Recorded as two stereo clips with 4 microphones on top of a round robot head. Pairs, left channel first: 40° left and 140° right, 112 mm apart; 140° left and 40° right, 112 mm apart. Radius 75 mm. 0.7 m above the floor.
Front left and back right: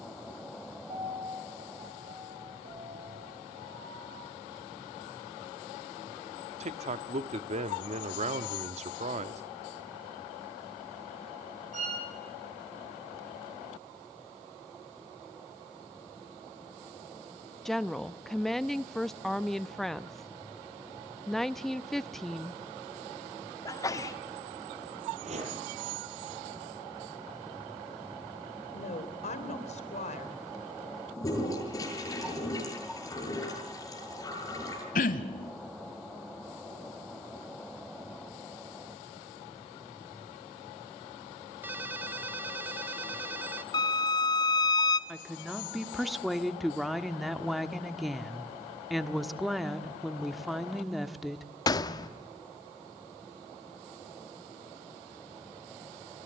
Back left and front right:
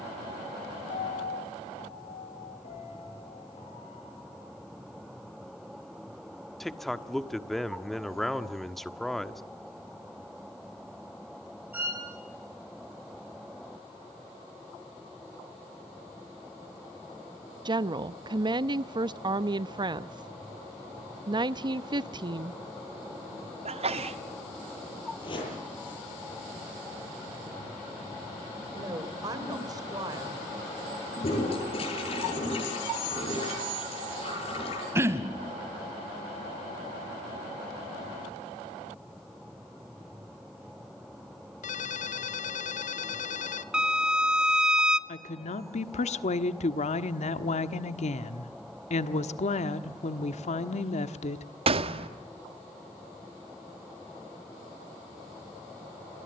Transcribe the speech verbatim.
Tick-Tock looked at them and then around him in surprise. General, commanding First Army in France, nineteen fifteen. No, I'm not Squire. I could not be persuaded to ride in that wagon again, and was glad when we finally left it.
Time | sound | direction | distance
0.9 | a piano | 175° left | 6 m
6.6 | a man speaking | 130° right | 1.3 m
11.7 | a violin | 115° right | 9.5 m
17.6 | a woman speaking | 45° right | 0.7 m
23.6 | a sneeze | 20° right | 1.7 m
25.2 | a whoosh | 170° right | 9.5 m
28.7 | a woman speaking | 20° left | 3.5 m
31.2 | a toilet flushing | 100° left | 9 m
35.0 | throat clearing | 30° left | 1.3 m
41.6 | a ringtone | 145° left | 1.7 m
43.7 | a violin | 40° left | 1.3 m
45.1 | a woman speaking | 130° left | 1.3 m
51.7 | a gunshot | 15° right | 1.2 m